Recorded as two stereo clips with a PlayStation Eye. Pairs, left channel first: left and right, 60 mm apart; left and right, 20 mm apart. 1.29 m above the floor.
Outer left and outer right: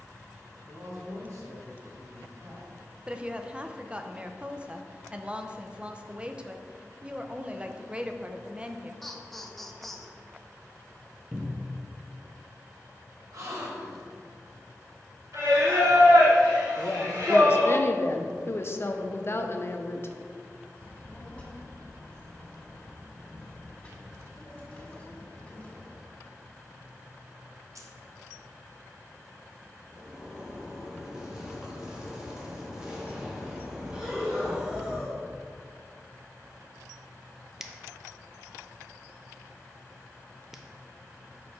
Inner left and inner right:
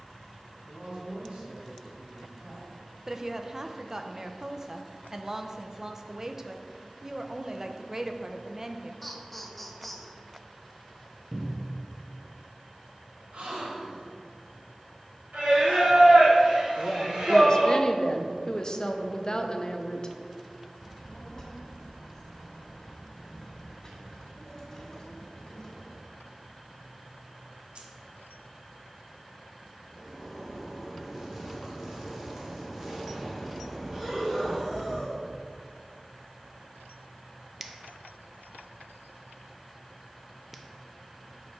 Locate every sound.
0.7 s a man speaking: 60° right (ahead or behind), 2.5 m
3.1 s a woman speaking: 20° right (ahead or behind), 0.5 m
9.0 s laughter: 5° left (ahead or behind), 0.8 m
11.3 s a cupboard door: 10° right (ahead or behind), 0.8 m
13.3 s a gasp: 65° right (ahead or behind), 1.7 m
15.3 s singing: 65° right (ahead or behind), 2.5 m
16.8 s a woman speaking: 40° left (ahead or behind), 0.6 m
20.8 s a child speaking: 15° left (ahead or behind), 1.9 m
27.8 s keys jangling: 60° right (ahead or behind), 0.9 m
29.9 s a zipper: 15° right (ahead or behind), 1.4 m
33.9 s breathing: 10° right (ahead or behind), 2.5 m
37.6 s a finger snap: 5° right (ahead or behind), 0.6 m